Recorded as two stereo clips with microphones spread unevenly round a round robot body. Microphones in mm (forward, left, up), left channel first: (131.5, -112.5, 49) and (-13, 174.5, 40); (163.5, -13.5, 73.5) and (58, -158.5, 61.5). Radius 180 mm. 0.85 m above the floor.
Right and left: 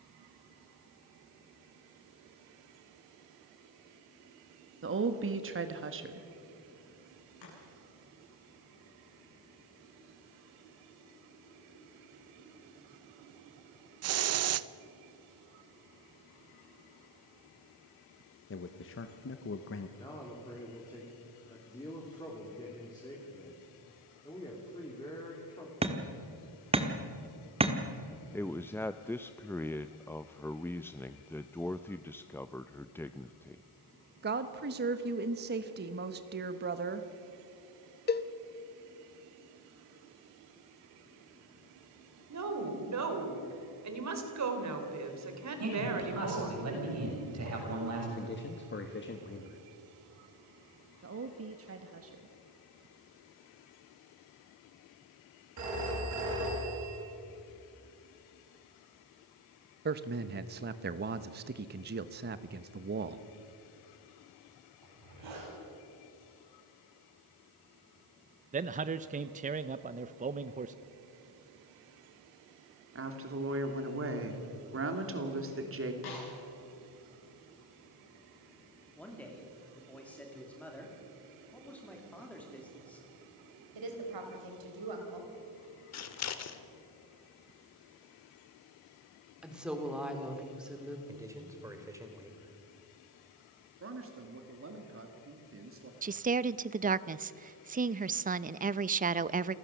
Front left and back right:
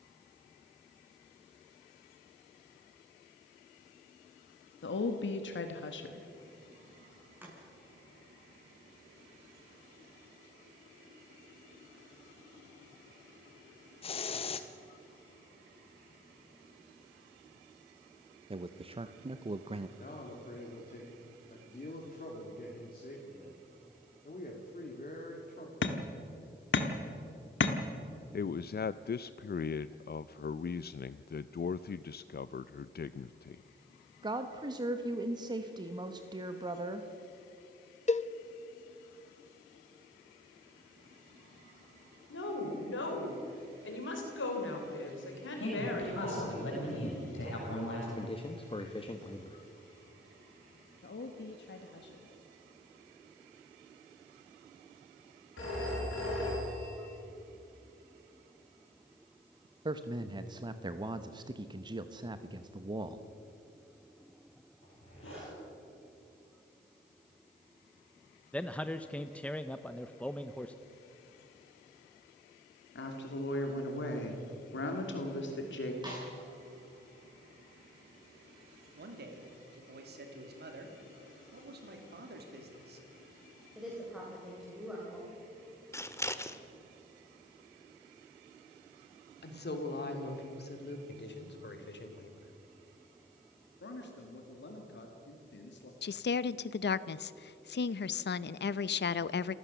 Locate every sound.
4.8 s a woman speaking: 65° left, 1.1 m
7.4 s chopping: 45° right, 9 m
14.0 s a hiss: 105° left, 0.6 m
18.5 s a man speaking: 90° right, 0.9 m
20.0 s a man speaking: 15° left, 3 m
25.8 s hammering: 45° left, 1.4 m
28.3 s a man speaking: 20° left, 0.5 m
34.2 s a woman speaking: 170° left, 1.0 m
38.1 s a cowbell: straight ahead, 0.9 m
42.3 s a woman speaking: 80° left, 3 m
45.6 s a man speaking: 80° left, 7.5 m
48.2 s a man speaking: 10° right, 1.4 m
51.0 s a woman speaking: 75° left, 1.3 m
55.6 s a phone ringing: 85° left, 7 m
59.9 s a man speaking: 170° left, 0.7 m
64.8 s a zipper: 95° left, 10 m
68.5 s a man speaking: 135° left, 0.5 m
73.0 s a woman speaking: 70° left, 2.5 m
76.0 s a snare drum: 60° right, 9.5 m
79.0 s a man speaking: 150° right, 2.5 m
83.8 s a woman speaking: 145° left, 4 m
85.9 s scissors: 20° right, 1.4 m
89.4 s a woman speaking: 30° left, 3 m
91.1 s a man speaking: 35° left, 3 m
93.8 s a man speaking: 70° left, 2 m
96.0 s a woman speaking: 55° left, 0.6 m